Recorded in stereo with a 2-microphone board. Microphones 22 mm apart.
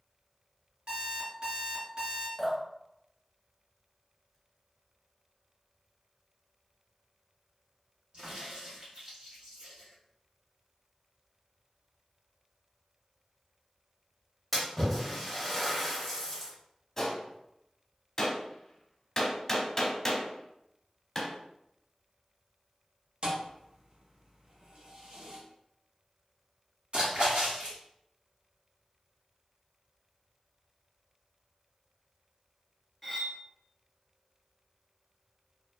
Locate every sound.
0.9 s an alarm clock: 50° right (ahead or behind), 1.5 m
2.4 s dripping: centre (ahead or behind), 1.3 m
8.1 s a crack: 60° right (ahead or behind), 1.2 m
14.5 s a splash: centre (ahead or behind), 1.0 m
17.0 s a gunshot: 15° left (ahead or behind), 0.6 m
23.2 s a thud: 55° right (ahead or behind), 0.7 m
26.9 s a splash: 60° right (ahead or behind), 1.1 m
33.0 s cutlery clinking: 5° left (ahead or behind), 0.5 m